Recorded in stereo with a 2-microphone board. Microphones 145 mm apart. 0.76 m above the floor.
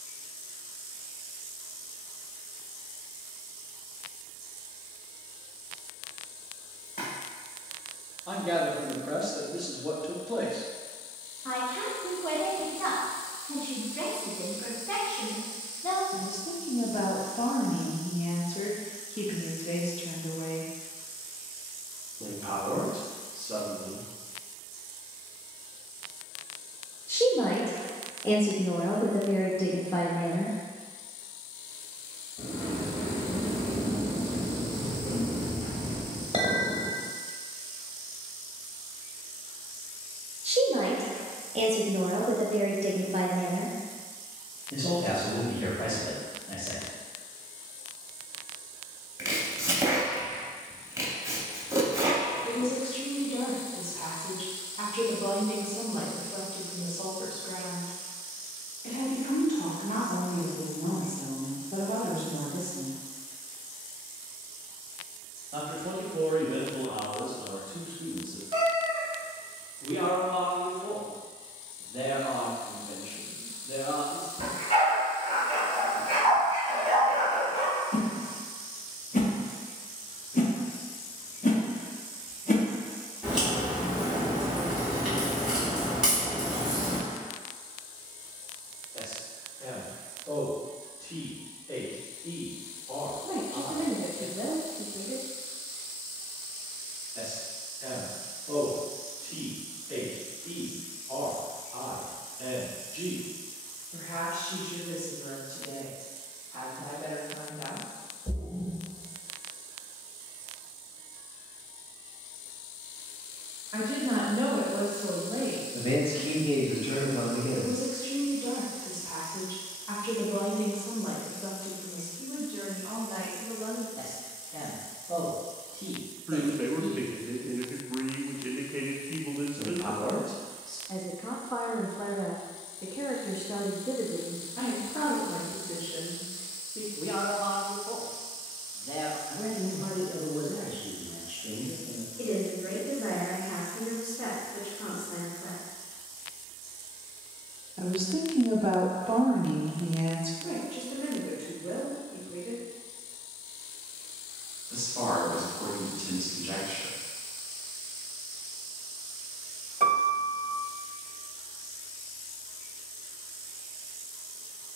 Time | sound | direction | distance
6.9 | a splash | 70° left (ahead or behind) | 1.2 m
8.3 | a man speaking | centre (ahead or behind) | 0.9 m
11.4 | a woman speaking | 15° left (ahead or behind) | 0.9 m
16.1 | a woman speaking | 45° left (ahead or behind) | 0.6 m
22.2 | a man speaking | 30° right (ahead or behind) | 1.5 m
27.1 | a woman speaking | 15° left (ahead or behind) | 0.5 m
32.4 | a sliding door | 15° left (ahead or behind) | 1.4 m
36.3 | a clink | 45° right (ahead or behind) | 0.7 m
40.4 | a woman speaking | 45° right (ahead or behind) | 0.7 m
44.7 | a man speaking | 55° left (ahead or behind) | 1.3 m
49.2 | chopping | 20° right (ahead or behind) | 0.6 m
52.5 | a woman speaking | 40° left (ahead or behind) | 1.2 m
58.8 | a woman speaking | 60° left (ahead or behind) | 1.4 m
65.5 | a man speaking | 55° right (ahead or behind) | 0.7 m
68.5 | a cat meowing | 25° right (ahead or behind) | 1.2 m
69.8 | a man speaking | 40° left (ahead or behind) | 0.9 m
74.4 | a dog barking | 55° left (ahead or behind) | 2.0 m
77.9 | a whoosh | 55° left (ahead or behind) | 0.6 m
83.2 | a crack | 5° right (ahead or behind) | 1.4 m
88.9 | a man speaking | 25° left (ahead or behind) | 2.0 m
93.2 | a woman speaking | 15° right (ahead or behind) | 0.9 m
97.2 | a man speaking | 20° right (ahead or behind) | 1.8 m
103.9 | a woman speaking | 40° left (ahead or behind) | 1.6 m
108.3 | a splash | 30° left (ahead or behind) | 1.4 m
113.7 | a woman speaking | 30° right (ahead or behind) | 0.9 m
115.7 | a man speaking | 40° left (ahead or behind) | 0.8 m
117.5 | a woman speaking | 20° left (ahead or behind) | 1.0 m
122.2 | a woman speaking | 30° right (ahead or behind) | 1.1 m
124.0 | a man speaking | 30° left (ahead or behind) | 0.9 m
126.3 | a man speaking | 10° right (ahead or behind) | 0.5 m
129.6 | a man speaking | 5° left (ahead or behind) | 0.9 m
130.9 | a woman speaking | 20° left (ahead or behind) | 0.6 m
134.6 | a woman speaking | 25° left (ahead or behind) | 1.2 m
137.0 | a man speaking | 25° left (ahead or behind) | 0.6 m
139.3 | a man speaking | 5° right (ahead or behind) | 1.1 m
142.2 | a woman speaking | 15° left (ahead or behind) | 1.4 m
147.8 | a woman speaking | 40° right (ahead or behind) | 0.6 m
150.4 | a woman speaking | 35° left (ahead or behind) | 1.2 m
154.7 | a man speaking | 15° right (ahead or behind) | 1.5 m
159.8 | a piano | 45° right (ahead or behind) | 0.7 m